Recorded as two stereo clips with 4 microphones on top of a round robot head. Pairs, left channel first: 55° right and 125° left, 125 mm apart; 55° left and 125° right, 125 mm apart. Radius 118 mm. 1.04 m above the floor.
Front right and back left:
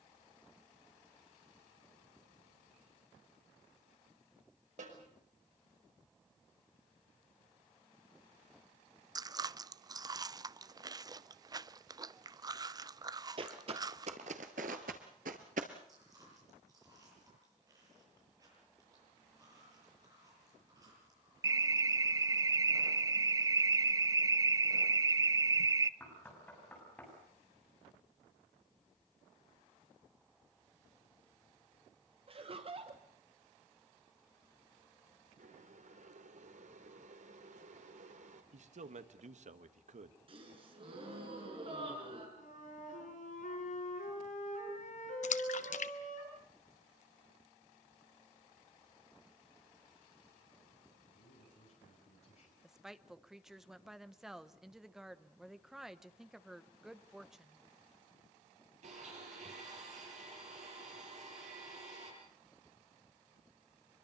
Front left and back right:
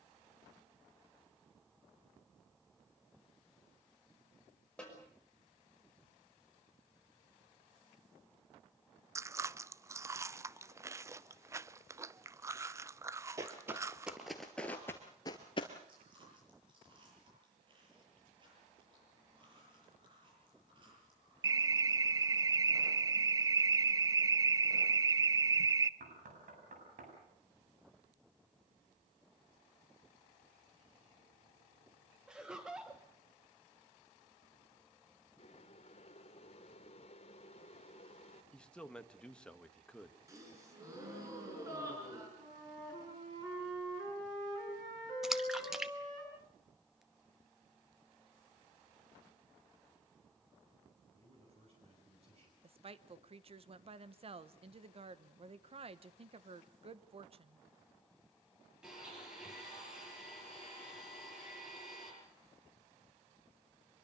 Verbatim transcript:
He still meant to do so if he could. The spiteful creatures went by themselves into the garden, where they cried to think of her good fortune.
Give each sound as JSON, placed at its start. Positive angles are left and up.
{"t": 4.8, "sound": "a snare drum", "azimuth_deg": 140, "distance_m": 5.5}
{"t": 9.2, "sound": "chewing", "azimuth_deg": 175, "distance_m": 0.6}
{"t": 13.4, "sound": "footsteps", "azimuth_deg": 170, "distance_m": 1.7}
{"t": 15.9, "sound": "chewing", "azimuth_deg": -175, "distance_m": 9.5}
{"t": 21.4, "sound": "an alarm", "azimuth_deg": 180, "distance_m": 0.8}
{"t": 26.0, "sound": "knocking", "azimuth_deg": -135, "distance_m": 7.5}
{"t": 32.3, "sound": "laughter", "azimuth_deg": 155, "distance_m": 1.4}
{"t": 35.4, "sound": "boiling", "azimuth_deg": 95, "distance_m": 1.8}
{"t": 38.5, "sound": "a man speaking", "azimuth_deg": 140, "distance_m": 1.6}
{"t": 40.3, "sound": "a gasp", "azimuth_deg": 170, "distance_m": 5.5}
{"t": 42.4, "sound": "a flute", "azimuth_deg": -65, "distance_m": 8.0}
{"t": 45.2, "sound": "a splash", "azimuth_deg": -35, "distance_m": 1.2}
{"t": 51.1, "sound": "a man speaking", "azimuth_deg": -85, "distance_m": 6.0}
{"t": 52.6, "sound": "a woman speaking", "azimuth_deg": -150, "distance_m": 1.3}
{"t": 58.8, "sound": "a blender", "azimuth_deg": 150, "distance_m": 9.5}